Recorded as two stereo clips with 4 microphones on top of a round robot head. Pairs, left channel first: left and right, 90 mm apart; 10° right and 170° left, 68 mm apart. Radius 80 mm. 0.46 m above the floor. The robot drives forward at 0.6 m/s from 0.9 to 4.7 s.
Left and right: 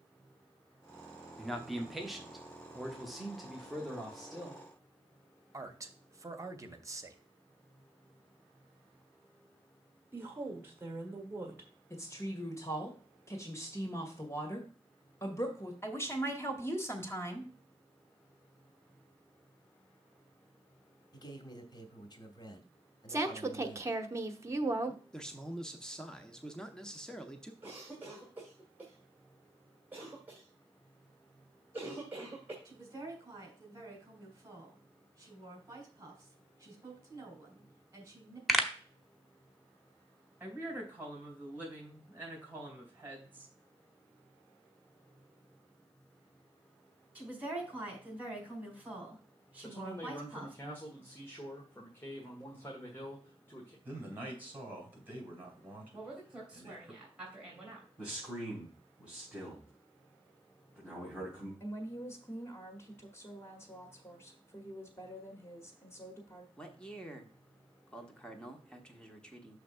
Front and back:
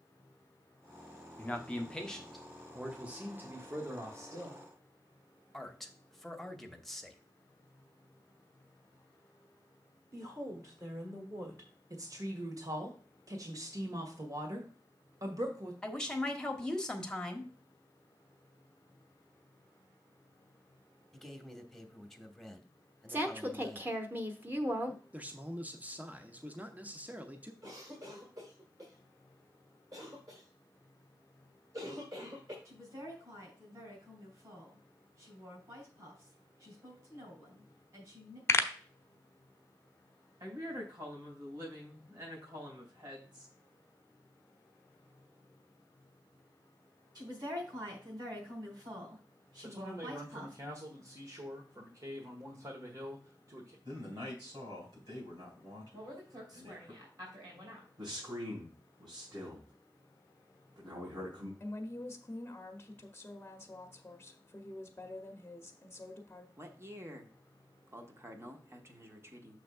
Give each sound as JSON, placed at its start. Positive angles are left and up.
{"t": 1.4, "sound": "a man speaking", "azimuth_deg": 0, "distance_m": 1.4}
{"t": 5.5, "sound": "a man speaking", "azimuth_deg": -95, "distance_m": 0.9}
{"t": 10.1, "sound": "a woman speaking", "azimuth_deg": -155, "distance_m": 1.5}
{"t": 11.9, "sound": "a woman speaking", "azimuth_deg": 145, "distance_m": 1.9}
{"t": 15.8, "sound": "a woman speaking", "azimuth_deg": 60, "distance_m": 1.4}
{"t": 21.1, "sound": "a man speaking", "azimuth_deg": 75, "distance_m": 1.3}
{"t": 23.1, "sound": "a woman speaking", "azimuth_deg": -140, "distance_m": 1.0}
{"t": 25.1, "sound": "a man speaking", "azimuth_deg": 160, "distance_m": 0.8}
{"t": 27.6, "sound": "a cough", "azimuth_deg": -155, "distance_m": 1.8}
{"t": 32.6, "sound": "a woman speaking", "azimuth_deg": -145, "distance_m": 3.5}
{"t": 38.5, "sound": "a pop", "azimuth_deg": 0, "distance_m": 1.0}
{"t": 40.4, "sound": "a woman speaking", "azimuth_deg": -160, "distance_m": 4.0}
{"t": 47.1, "sound": "a woman speaking", "azimuth_deg": -165, "distance_m": 3.5}
{"t": 49.6, "sound": "a man speaking", "azimuth_deg": 150, "distance_m": 1.4}
{"t": 53.9, "sound": "a man speaking", "azimuth_deg": -160, "distance_m": 4.0}
{"t": 55.9, "sound": "a woman speaking", "azimuth_deg": -170, "distance_m": 3.0}
{"t": 58.0, "sound": "a man speaking", "azimuth_deg": -170, "distance_m": 3.0}
{"t": 61.6, "sound": "a woman speaking", "azimuth_deg": 35, "distance_m": 1.0}
{"t": 66.6, "sound": "a man speaking", "azimuth_deg": 165, "distance_m": 1.4}